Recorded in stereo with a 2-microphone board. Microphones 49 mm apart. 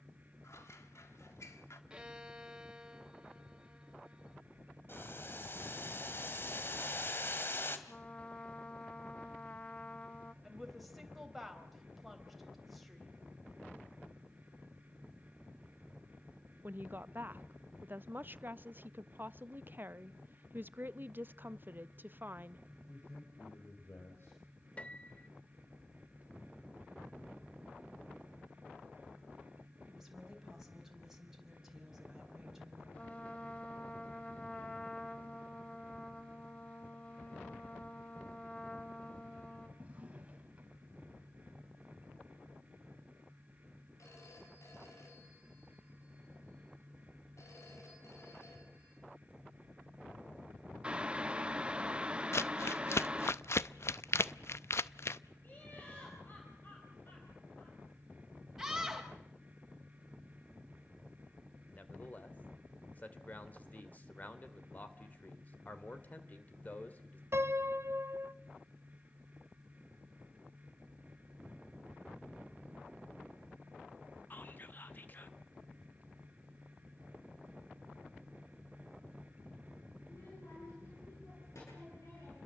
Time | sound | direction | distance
0.4 | scissors | 70° left (ahead or behind) | 2.0 m
1.9 | a violin | 20° right (ahead or behind) | 1.1 m
4.9 | boiling | 50° left (ahead or behind) | 2 m
7.9 | a trumpet | 25° left (ahead or behind) | 0.6 m
10.4 | a woman speaking | centre (ahead or behind) | 4 m
16.6 | a woman speaking | 40° right (ahead or behind) | 0.6 m
22.9 | a man speaking | 55° left (ahead or behind) | 4 m
24.8 | a piano | 25° left (ahead or behind) | 0.6 m
29.9 | a woman speaking | 5° right (ahead or behind) | 5 m
32.9 | a trumpet | 25° left (ahead or behind) | 1.9 m
39.8 | a drawer | 30° right (ahead or behind) | 2 m
44.0 | a phone ringing | 85° left | 5 m
50.8 | boiling | 20° right (ahead or behind) | 0.7 m
52.3 | crumpling | 60° left (ahead or behind) | 0.6 m
55.4 | laughter | 40° left (ahead or behind) | 4.5 m
58.6 | a scream | 5° right (ahead or behind) | 5.5 m
61.7 | a man speaking | 35° left (ahead or behind) | 2.5 m
67.3 | a piano | 65° right (ahead or behind) | 1.2 m
74.3 | whispering | 40° left (ahead or behind) | 1.2 m
80.0 | a child speaking | 70° left (ahead or behind) | 7.5 m